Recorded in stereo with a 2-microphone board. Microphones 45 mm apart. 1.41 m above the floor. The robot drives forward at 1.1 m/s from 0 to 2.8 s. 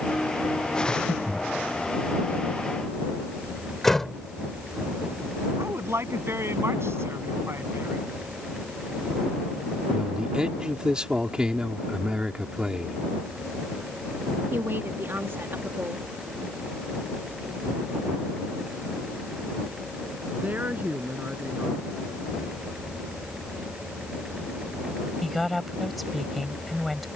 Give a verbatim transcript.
I would like it very much, sir, if I dare. On the edge of this volcano, America played. He waited the onset of the bull. They are human, are they not? He got up without speaking and went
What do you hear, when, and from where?
0.9 s breathing: 15° right (ahead or behind)
3.8 s a door slam: 5° left (ahead or behind)
5.6 s a woman speaking: 90° right
9.9 s a man speaking: 20° right (ahead or behind)
14.5 s a woman speaking: 65° right (ahead or behind)
20.4 s a woman speaking: 45° right (ahead or behind)
25.2 s a woman speaking: centre (ahead or behind)